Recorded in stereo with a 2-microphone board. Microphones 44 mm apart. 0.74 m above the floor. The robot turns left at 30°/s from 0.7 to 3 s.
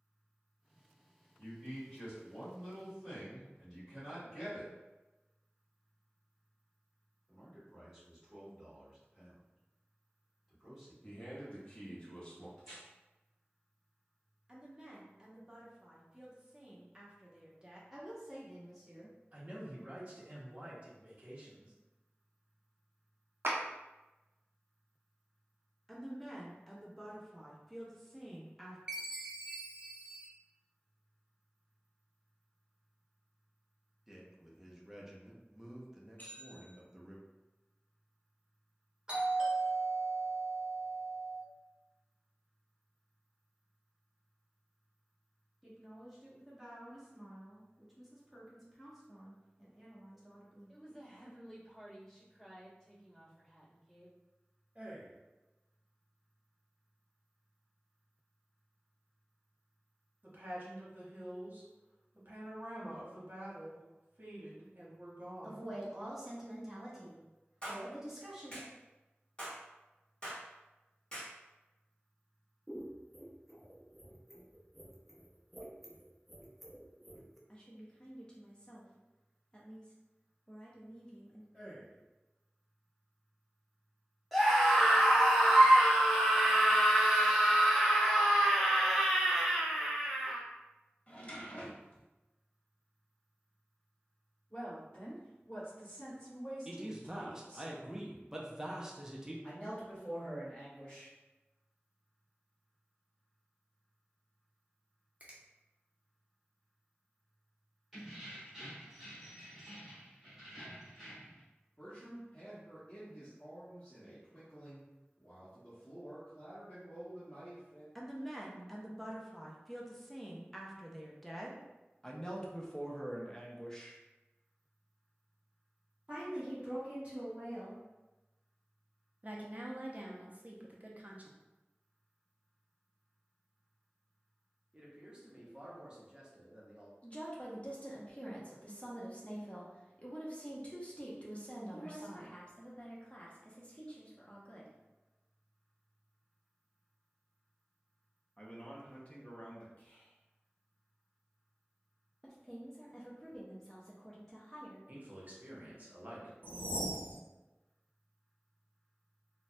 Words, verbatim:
You need just one little thing, and you cannot get it. The market price was twelve dollars a pound. The proceeds. He handed the key to a small... And the men and the butterfly feel the same after they are dead. I will say then, monsieur. I know he rides to M Y to take vacations. And the men and the butterfly feel the same after... Dick, with his regiment, moved the next morning up the river. He acknowledged it with a bow and a smile, which Missus Perkins pounced on and analyzed audibly. It was a heavenly party, she cried, taking off her hat and cape. Hey! The pageant of the hills, the panorama of the battle, faded and were gone. Avoid all sentimentality, or the discussion. I should be kinder to myself, at least, were I to leave you and... Hey! Well, then, what's the sense in wasting... It is vast, I agree, but vast as it is... I knelt before her in anguish. Bertram had her in his arms in a twinkling, while to the floor clattered and rolled a knife and... And the men and the butterfly feel the same after they are dead? I knelt before her in anguish. Finally, he broke into a wail. But I can now lie down and sleep with a good conscience. It appears to me far more suggestive than the alt. Judged by the distant appearance of the summit of Snaefell, it would have seemed too steep to ascend on her side. He was perhaps of a better class, as his features were all good. I went on hunting around the... But things are ever proving themselves according to higher... painful experience alike.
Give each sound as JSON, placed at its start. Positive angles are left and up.
{"t": 1.4, "sound": "a man speaking", "azimuth_deg": 40, "distance_m": 1.7}
{"t": 7.3, "sound": "a man speaking", "side_deg": 0, "distance_m": 1.9}
{"t": 11.0, "sound": "a man speaking", "side_deg": 25, "distance_m": 1.0}
{"t": 12.6, "sound": "tearing paper", "side_deg": 10, "distance_m": 1.9}
{"t": 14.5, "sound": "a woman speaking", "side_deg": -20, "distance_m": 0.8}
{"t": 17.9, "sound": "a woman speaking", "side_deg": -5, "distance_m": 0.9}
{"t": 19.3, "sound": "a man speaking", "side_deg": -30, "distance_m": 0.8}
{"t": 23.4, "sound": "a clap", "side_deg": -65, "distance_m": 0.5}
{"t": 25.9, "sound": "a woman speaking", "side_deg": 5, "distance_m": 0.9}
{"t": 28.9, "sound": "a chime", "side_deg": -25, "distance_m": 0.6}
{"t": 34.1, "sound": "a man speaking", "side_deg": -5, "distance_m": 0.5}
{"t": 36.2, "sound": "a bell", "side_deg": 45, "distance_m": 0.5}
{"t": 39.1, "sound": "a doorbell", "side_deg": -20, "distance_m": 1.3}
{"t": 45.6, "sound": "a woman speaking", "side_deg": -5, "distance_m": 1.0}
{"t": 50.7, "sound": "a woman speaking", "side_deg": 5, "distance_m": 1.9}
{"t": 54.8, "sound": "a man speaking", "side_deg": -30, "distance_m": 0.9}
{"t": 60.2, "sound": "a woman speaking", "side_deg": -55, "distance_m": 0.9}
{"t": 65.4, "sound": "a woman speaking", "side_deg": -10, "distance_m": 1.0}
{"t": 67.6, "sound": "a clap", "side_deg": 20, "distance_m": 1.3}
{"t": 72.7, "sound": "scissors", "side_deg": 0, "distance_m": 0.6}
{"t": 77.5, "sound": "a woman speaking", "side_deg": 20, "distance_m": 0.7}
{"t": 81.5, "sound": "a man speaking", "side_deg": 15, "distance_m": 1.2}
{"t": 84.3, "sound": "a scream", "side_deg": 0, "distance_m": 1.0}
{"t": 91.1, "sound": "a drawer", "side_deg": 35, "distance_m": 0.8}
{"t": 94.5, "sound": "a woman speaking", "side_deg": 30, "distance_m": 1.9}
{"t": 96.7, "sound": "a man speaking", "side_deg": -15, "distance_m": 0.5}
{"t": 99.4, "sound": "a man speaking", "side_deg": 20, "distance_m": 1.9}
{"t": 105.2, "sound": "a finger snap", "side_deg": -35, "distance_m": 0.7}
{"t": 107.9, "sound": "keys jangling", "side_deg": 0, "distance_m": 1.7}
{"t": 111.8, "sound": "a man speaking", "side_deg": 30, "distance_m": 0.9}
{"t": 118.0, "sound": "a woman speaking", "side_deg": 0, "distance_m": 0.5}
{"t": 122.0, "sound": "a man speaking", "side_deg": 15, "distance_m": 0.5}
{"t": 126.1, "sound": "a woman speaking", "side_deg": -25, "distance_m": 1.5}
{"t": 129.2, "sound": "a woman speaking", "side_deg": -40, "distance_m": 0.5}
{"t": 134.7, "sound": "a man speaking", "side_deg": -25, "distance_m": 0.6}
{"t": 137.0, "sound": "a woman speaking", "side_deg": 30, "distance_m": 0.7}
{"t": 141.7, "sound": "a woman speaking", "side_deg": 25, "distance_m": 0.7}
{"t": 148.4, "sound": "a man speaking", "side_deg": 30, "distance_m": 0.6}
{"t": 149.8, "sound": "whispering", "side_deg": 40, "distance_m": 1.4}
{"t": 152.2, "sound": "a woman speaking", "side_deg": 10, "distance_m": 0.5}
{"t": 154.9, "sound": "a man speaking", "side_deg": -45, "distance_m": 0.8}
{"t": 156.4, "sound": "a whoosh", "side_deg": 40, "distance_m": 0.5}